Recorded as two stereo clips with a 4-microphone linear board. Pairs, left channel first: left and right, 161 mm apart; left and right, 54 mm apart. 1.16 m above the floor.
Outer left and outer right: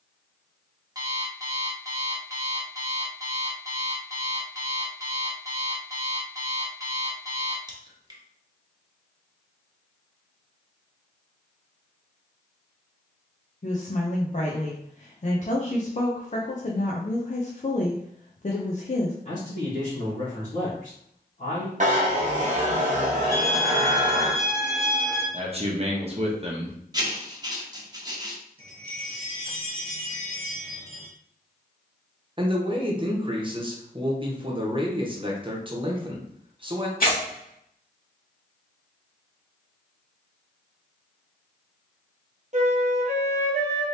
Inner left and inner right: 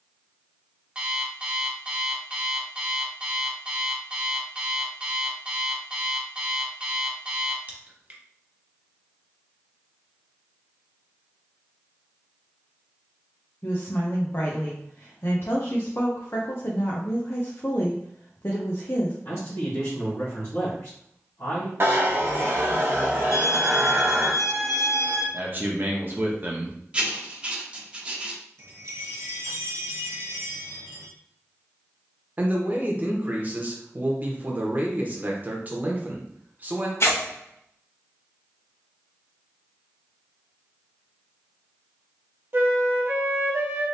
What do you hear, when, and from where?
0.9 s an alarm clock: 20° right (ahead or behind), 0.9 m
7.7 s a crack: 25° right (ahead or behind), 0.6 m
13.6 s a woman speaking: 50° left (ahead or behind), 0.6 m
19.2 s a man speaking: 45° left (ahead or behind), 1.5 m
21.8 s a zipper: 50° right (ahead or behind), 0.9 m
23.3 s a violin: 75° left (ahead or behind), 1.4 m
25.3 s a man speaking: 40° right (ahead or behind), 0.9 m
26.9 s writing: 25° right (ahead or behind), 0.7 m
28.6 s a chime: 65° right (ahead or behind), 1.2 m
32.4 s a man speaking: 30° right (ahead or behind), 0.9 m
37.0 s tearing paper: 60° left (ahead or behind), 1.4 m
42.5 s a flute: 45° right (ahead or behind), 0.9 m